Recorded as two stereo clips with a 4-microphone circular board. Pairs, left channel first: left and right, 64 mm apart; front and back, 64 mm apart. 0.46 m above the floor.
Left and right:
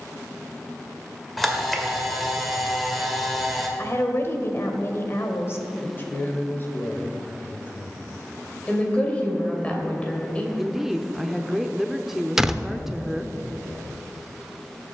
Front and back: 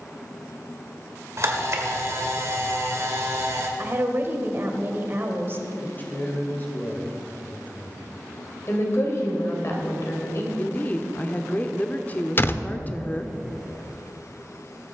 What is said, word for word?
I had already been out many hours in the good humor of that winter. Indeed, I had great liberty with regard to her.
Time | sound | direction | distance
1.4 | a camera shutter | straight behind | 1.8 m
3.8 | a woman speaking | 130° left | 1.7 m
5.8 | a man speaking | 45° left | 2 m
8.7 | a woman speaking | 25° left | 2.5 m
10.6 | a woman speaking | 10° right | 0.8 m
12.4 | a door slam | 10° right | 0.6 m